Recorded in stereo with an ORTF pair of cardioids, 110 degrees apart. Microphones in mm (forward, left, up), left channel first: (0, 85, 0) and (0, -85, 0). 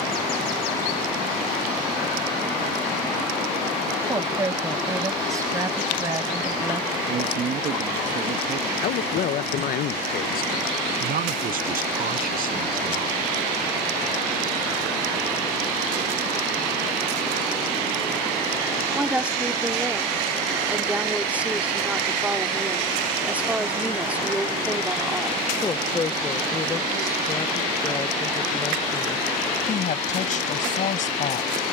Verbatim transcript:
Poor Coco, I left this rabbit rat in the blood. I look well after my own kids. None of this was conscious in his life. What else do you bring in? And downward seas do not to follow me. As far as Minos, we overpaid on all. Poor Coco, I left this rabbit rat in the blood. You have touched a sore spot.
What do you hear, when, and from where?
4.1 s a woman speaking: 20° right
7.1 s a man speaking: 50° right
8.8 s a man speaking: 60° left
11.0 s a man speaking: 55° right
18.9 s a woman speaking: 10° right
25.6 s a woman speaking: 20° left
29.6 s a woman speaking: 50° left